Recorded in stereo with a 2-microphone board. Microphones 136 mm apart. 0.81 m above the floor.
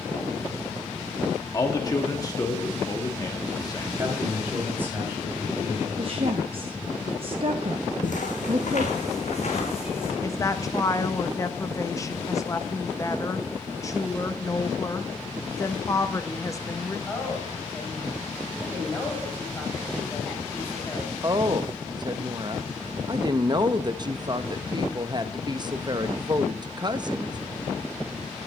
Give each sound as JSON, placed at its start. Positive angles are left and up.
{"t": 1.5, "sound": "a man speaking", "side_deg": 25, "distance_m": 1.2}
{"t": 4.0, "sound": "a man speaking", "side_deg": -15, "distance_m": 4.5}
{"t": 6.0, "sound": "a woman speaking", "side_deg": -45, "distance_m": 0.7}
{"t": 8.0, "sound": "footsteps", "side_deg": 65, "distance_m": 3.0}
{"t": 10.2, "sound": "a woman speaking", "side_deg": 25, "distance_m": 0.8}
{"t": 17.1, "sound": "a woman speaking", "side_deg": 10, "distance_m": 4.0}
{"t": 21.2, "sound": "a woman speaking", "side_deg": -30, "distance_m": 0.6}